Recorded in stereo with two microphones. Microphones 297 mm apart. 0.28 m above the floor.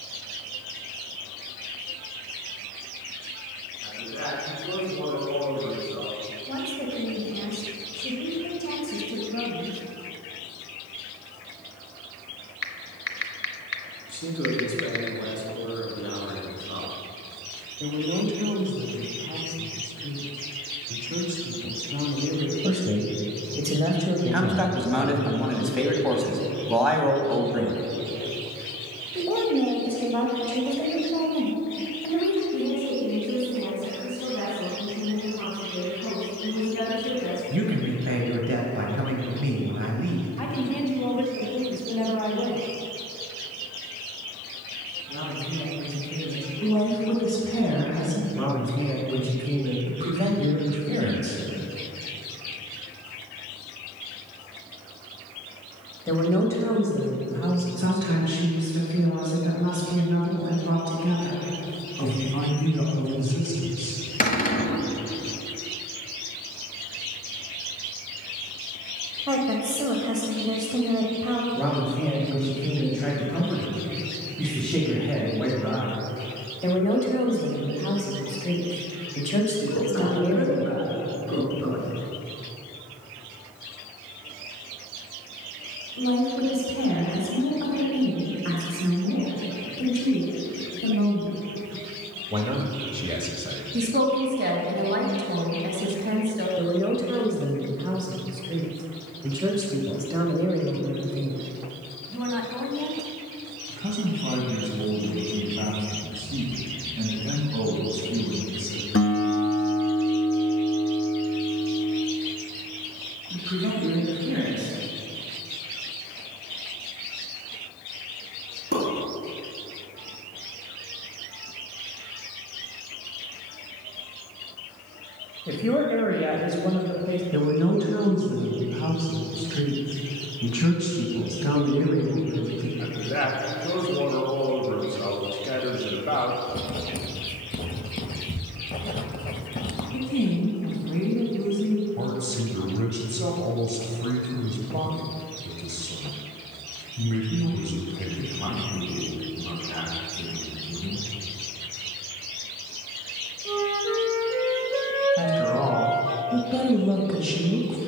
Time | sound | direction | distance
3.8 | a man speaking | 55° left (ahead or behind) | 2 m
6.5 | a woman speaking | 30° left (ahead or behind) | 1.6 m
12.6 | typing on a keyboard | 45° left (ahead or behind) | 0.5 m
14.1 | a man speaking | 50° left (ahead or behind) | 2 m
17.8 | a woman speaking | 25° right (ahead or behind) | 1.0 m
22.6 | a man speaking | 20° right (ahead or behind) | 1.0 m
24.3 | a man speaking | centre (ahead or behind) | 1.3 m
29.1 | a woman speaking | 20° left (ahead or behind) | 1.6 m
32.5 | a woman speaking | 15° left (ahead or behind) | 2.5 m
37.5 | a man speaking | 40° right (ahead or behind) | 1.4 m
40.4 | a woman speaking | 25° left (ahead or behind) | 1.4 m
45.1 | a man speaking | 35° right (ahead or behind) | 2.5 m
46.6 | a woman speaking | 15° left (ahead or behind) | 2.5 m
48.3 | a man speaking | 5° left (ahead or behind) | 2.5 m
49.8 | a man speaking | 20° right (ahead or behind) | 1.2 m
56.1 | a woman speaking | 10° left (ahead or behind) | 1.3 m
57.8 | a woman speaking | 50° right (ahead or behind) | 1.4 m
62.0 | a man speaking | 40° left (ahead or behind) | 1.7 m
64.2 | a cupboard door | 25° left (ahead or behind) | 0.7 m
69.3 | a woman speaking | 15° right (ahead or behind) | 1.1 m
71.5 | a man speaking | centre (ahead or behind) | 1.7 m
76.6 | a woman speaking | 25° left (ahead or behind) | 1.4 m
79.7 | a man speaking | 50° left (ahead or behind) | 1.6 m
86.0 | a woman speaking | 45° left (ahead or behind) | 1.6 m
92.3 | a man speaking | 15° right (ahead or behind) | 1.0 m
93.7 | a woman speaking | 35° right (ahead or behind) | 1.4 m
96.6 | a woman speaking | 15° right (ahead or behind) | 1.0 m
102.1 | a woman speaking | centre (ahead or behind) | 1.7 m
103.7 | a man speaking | 25° right (ahead or behind) | 1.8 m
108.9 | a guitar | 45° left (ahead or behind) | 0.5 m
113.3 | a man speaking | 35° right (ahead or behind) | 1.8 m
118.7 | a pop | 35° right (ahead or behind) | 2 m
125.5 | a woman speaking | 15° left (ahead or behind) | 0.9 m
127.3 | a woman speaking | 25° left (ahead or behind) | 1.5 m
132.8 | a man speaking | 30° left (ahead or behind) | 1.1 m
136.5 | writing | 30° left (ahead or behind) | 0.5 m
139.9 | a woman speaking | 35° left (ahead or behind) | 1.8 m
142.0 | a man speaking | 35° right (ahead or behind) | 1.3 m
148.2 | a man speaking | 25° left (ahead or behind) | 1.8 m
153.4 | a flute | 10° right (ahead or behind) | 0.8 m
155.2 | a woman speaking | centre (ahead or behind) | 1.0 m